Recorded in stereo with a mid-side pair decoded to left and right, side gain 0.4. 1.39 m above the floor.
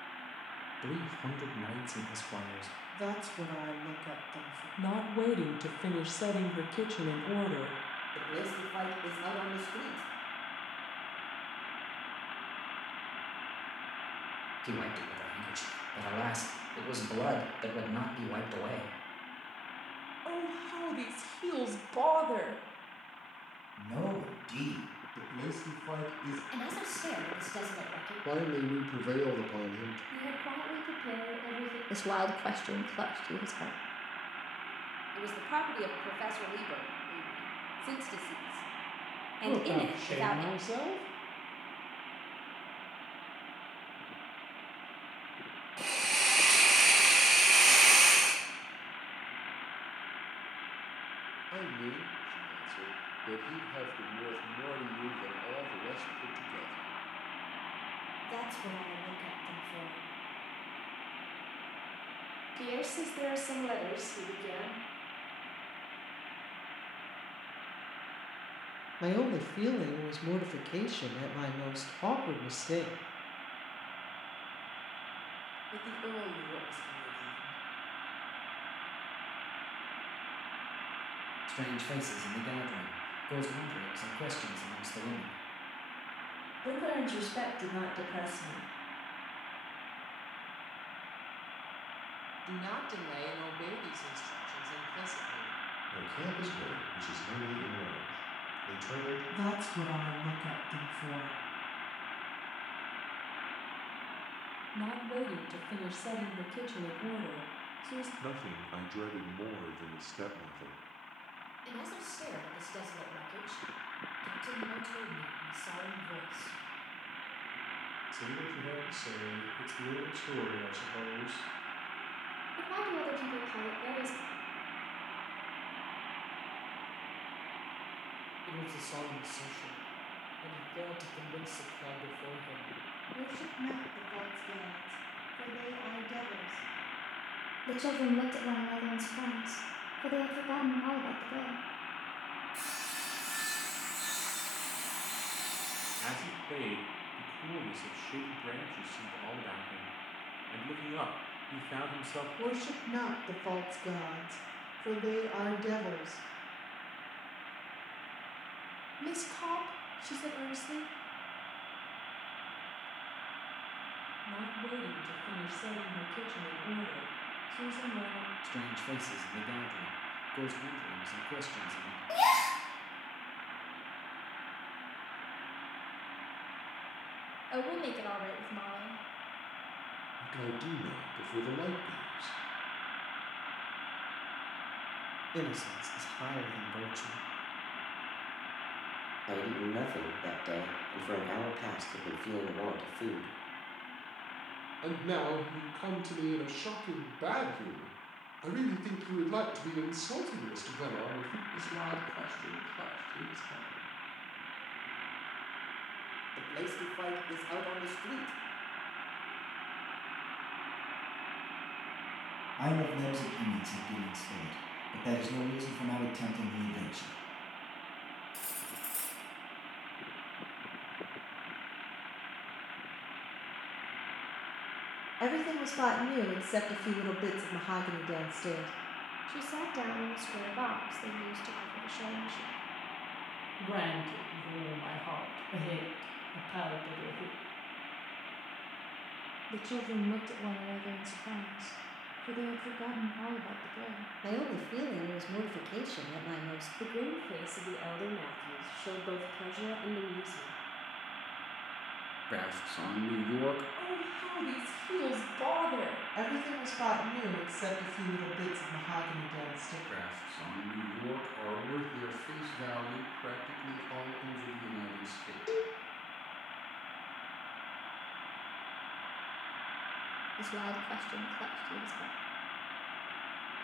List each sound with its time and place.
0.8 s a man speaking: 15° left, 0.7 m
2.9 s a woman speaking: 30° right, 0.9 m
4.8 s a woman speaking: 60° left, 0.5 m
8.2 s a man speaking: 55° right, 0.8 m
14.6 s a man speaking: 20° right, 1.1 m
20.2 s a woman speaking: 20° right, 0.6 m
23.8 s a man speaking: 15° left, 1.5 m
25.1 s a man speaking: 20° left, 1.5 m
26.5 s a woman speaking: 15° left, 1.5 m
28.2 s a man speaking: 5° left, 0.8 m
30.1 s a woman speaking: 45° right, 0.6 m
31.9 s a woman speaking: 10° left, 0.5 m
35.1 s a woman speaking: 65° right, 0.5 m
39.5 s a man speaking: 10° right, 0.5 m
45.8 s a hiss: 45° right, 0.9 m
51.5 s a man speaking: 35° left, 0.6 m
58.2 s a woman speaking: 65° left, 0.9 m
62.6 s a woman speaking: 50° right, 1.0 m
69.0 s a woman speaking: 45° left, 0.6 m
75.7 s a woman speaking: straight ahead, 1.2 m
81.5 s a man speaking: 45° left, 1.0 m
86.6 s a woman speaking: 10° left, 1.4 m
92.5 s a woman speaking: 70° right, 0.7 m
95.9 s a man speaking: 30° right, 1.1 m
99.3 s a woman speaking: 20° left, 1.6 m
104.7 s a woman speaking: 10° right, 1.0 m
108.2 s a man speaking: 65° right, 0.5 m
111.7 s a woman speaking: 15° left, 1.3 m
118.1 s a man speaking: 60° right, 0.9 m
122.6 s a woman speaking: 65° right, 0.8 m
128.5 s a man speaking: 20° left, 1.2 m
133.1 s a woman speaking: 25° left, 1.0 m
137.7 s a woman speaking: 70° left, 0.6 m
142.5 s sawing: 55° right, 1.4 m
146.0 s a man speaking: 10° right, 0.7 m
152.4 s a woman speaking: 10° right, 1.1 m
159.0 s a woman speaking: 10° right, 0.7 m
164.2 s a woman speaking: 10° right, 1.1 m
168.4 s a man speaking: 10° left, 0.8 m
172.1 s a gasp: 65° left, 0.7 m
177.5 s a woman speaking: 25° left, 0.8 m
180.2 s a man speaking: 60° left, 0.7 m
185.3 s a man speaking: 40° right, 0.7 m
189.3 s a man speaking: 20° left, 0.9 m
194.8 s a man speaking: 65° right, 0.8 m
201.5 s a woman speaking: 30° left, 1.3 m
206.4 s a man speaking: 10° left, 1.0 m
212.6 s a man speaking: 20° left, 1.5 m
218.3 s cutlery clinking: 15° left, 1.5 m
225.2 s a woman speaking: 35° left, 0.5 m
229.3 s a woman speaking: 50° right, 0.8 m
233.6 s a woman speaking: 10° left, 1.4 m
239.5 s a woman speaking: 10° right, 0.6 m
244.2 s a woman speaking: 55° right, 0.7 m
246.8 s a woman speaking: 5° left, 0.7 m
252.3 s a man speaking: 35° left, 0.7 m
253.8 s a woman speaking: 20° left, 0.8 m
256.1 s a woman speaking: 45° right, 1.3 m
259.9 s a man speaking: 50° right, 1.2 m
265.5 s a cowbell: 35° left, 0.8 m
270.4 s a woman speaking: straight ahead, 0.7 m